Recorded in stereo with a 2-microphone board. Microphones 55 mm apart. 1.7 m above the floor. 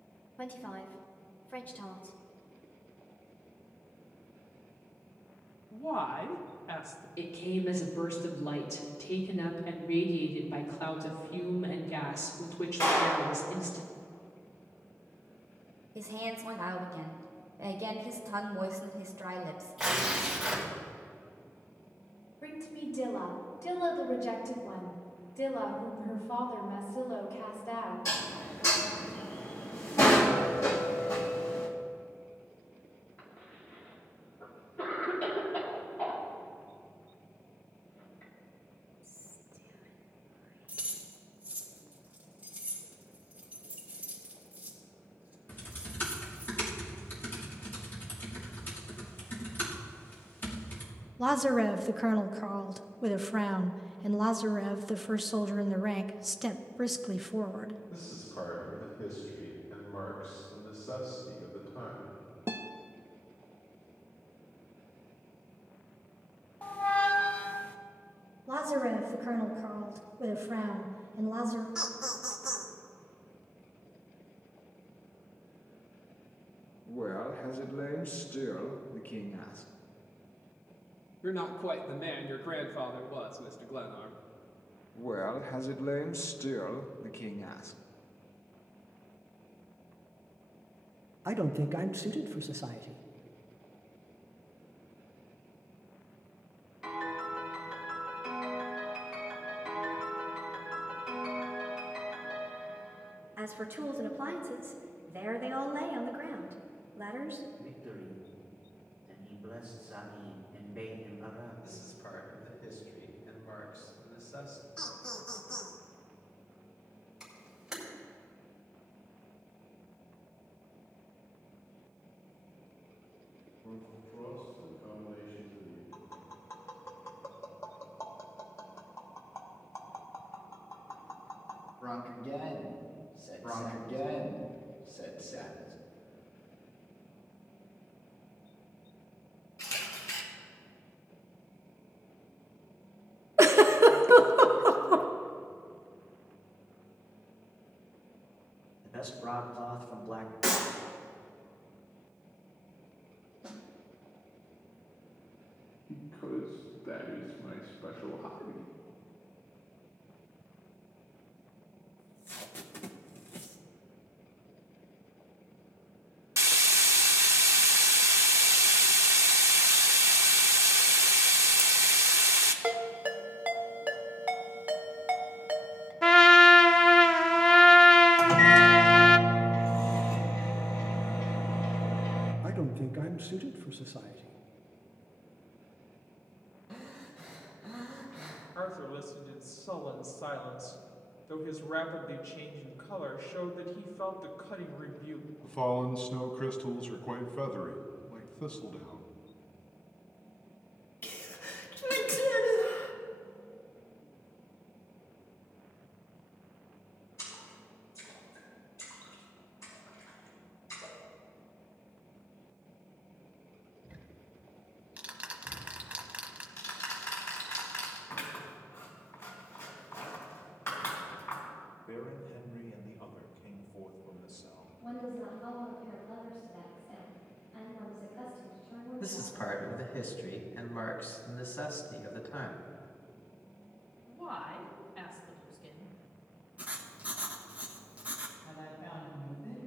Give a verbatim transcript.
twenty-five. French tart. Why? Asked. It came as a burst of light, taken up and radiated by clouds of fume and gas with which the air was instant. His hands went out again. Again his tongue moistened his dry lips. Bring to me Dilla, Dilla the rejected one, Dilla whom her father Masilo cast out. Lazarev, the colonel called with a frown, and Lazarev, the first soldier in the rank, stepped briskly forward. This is part of the history and marks the necessity of the time. Lazarev, the colonel called with a frown, and Lazarev... Well, has it lain still? The king asked. You're not quite the man your grandfather was, Mister Glenarm. Well, has it lain still? The king asked. I don't think I'm suited for society. As for tools and appliances, there they all lay on the ground. Ladders. Victory. And he blessed Zami and bade him arise. This is part of the history and marks the necessity. Trust and combination to you. Bronk again, said Bronk again, said Sat. Best broadcloth from black. Because that is my special hobby. Suited for society. Arthur listened in sullen silence, though his rapidly changing color showed that he felt the cutting rebuke. The fallen snow crystals are quite feathery, like thistledown. Baron Henry and the other came forth from the cell. One does not follow a pair of lovers to that extent, and one is accustomed to turn one. This is part of the history and marks the necessity of the time. Why? asked the Blueskin. Have I found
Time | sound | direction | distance
0.4 | a woman speaking | 30° left (ahead or behind) | 1.5 m
5.7 | a woman speaking | 60° left (ahead or behind) | 1.3 m
7.2 | a woman speaking | 80° left | 3 m
12.8 | a clap | 70° left (ahead or behind) | 3.5 m
15.9 | a woman speaking | 65° right (ahead or behind) | 1.1 m
19.8 | tearing paper | centre (ahead or behind) | 4.5 m
22.4 | a woman speaking | 75° left (ahead or behind) | 3.5 m
28.1 | dishes clattering | 65° left (ahead or behind) | 1.8 m
33.2 | a cough | 35° left (ahead or behind) | 2.5 m
39.0 | whispering | 55° right (ahead or behind) | 2.5 m
40.7 | keys jangling | 25° right (ahead or behind) | 3 m
45.5 | typing on a keyboard | 40° left (ahead or behind) | 2.5 m
51.2 | a woman speaking | centre (ahead or behind) | 0.6 m
57.9 | a man speaking | 75° left (ahead or behind) | 2.5 m
62.5 | a guitar | 50° right (ahead or behind) | 0.7 m
66.6 | a squeak | 30° left (ahead or behind) | 0.6 m
68.5 | a woman speaking | 60° right (ahead or behind) | 1.0 m
71.8 | laughter | 10° right (ahead or behind) | 1.8 m
76.9 | a man speaking | 35° left (ahead or behind) | 1.7 m
81.2 | a man speaking | 55° left (ahead or behind) | 1.4 m
85.0 | a man speaking | 55° left (ahead or behind) | 0.8 m
91.2 | a man speaking | 55° right (ahead or behind) | 0.7 m
96.8 | a piano | 10° right (ahead or behind) | 2.5 m
103.4 | a woman speaking | 45° right (ahead or behind) | 1.4 m
107.6 | a man speaking | 15° right (ahead or behind) | 3 m
111.6 | a man speaking | 85° left | 3.5 m
114.8 | laughter | 30° left (ahead or behind) | 1.3 m
117.2 | a camera shutter | 5° right (ahead or behind) | 4.5 m
123.6 | a man speaking | 85° left | 5 m
125.9 | tapping | 60° left (ahead or behind) | 1.2 m
131.8 | a man speaking | 30° left (ahead or behind) | 4.5 m
133.4 | a man speaking | 30° left (ahead or behind) | 4.5 m
139.6 | a camera shutter | 70° left (ahead or behind) | 1.6 m
143.4 | a giggle | 65° right (ahead or behind) | 0.6 m
148.8 | a man speaking | 20° left (ahead or behind) | 3.5 m
150.4 | a clap | 5° right (ahead or behind) | 3 m
153.4 | a snare drum | 10° right (ahead or behind) | 3.5 m
155.9 | a man speaking | 80° left | 1.5 m
162.0 | tape being pulled | 45° left (ahead or behind) | 1.0 m
166.4 | frying | 65° right (ahead or behind) | 0.7 m
172.6 | a ringtone | 30° right (ahead or behind) | 0.9 m
176.0 | a trumpet | 10° left (ahead or behind) | 0.6 m
178.2 | a microwave | 75° left (ahead or behind) | 1.3 m
182.4 | a man speaking | 45° right (ahead or behind) | 0.7 m
186.7 | breathing | 10° left (ahead or behind) | 4.5 m
188.6 | a woman speaking | 65° left (ahead or behind) | 1.5 m
195.4 | a man speaking | 20° left (ahead or behind) | 1.1 m
201.0 | a sneeze | 45° left (ahead or behind) | 1.5 m
207.2 | a splash | 80° left | 4.5 m
213.8 | ticking | 30° right (ahead or behind) | 1.0 m
215.4 | ticking | 75° left (ahead or behind) | 3 m
218.1 | scissors | 60° left (ahead or behind) | 3 m
221.8 | a man speaking | 85° left | 1.7 m
224.8 | a woman speaking | 35° left (ahead or behind) | 5 m
229.0 | a man speaking | 50° left (ahead or behind) | 1.9 m
234.1 | a woman speaking | 15° left (ahead or behind) | 4 m
236.6 | writing | 25° right (ahead or behind) | 1.3 m
238.4 | a woman speaking | 75° left (ahead or behind) | 4.5 m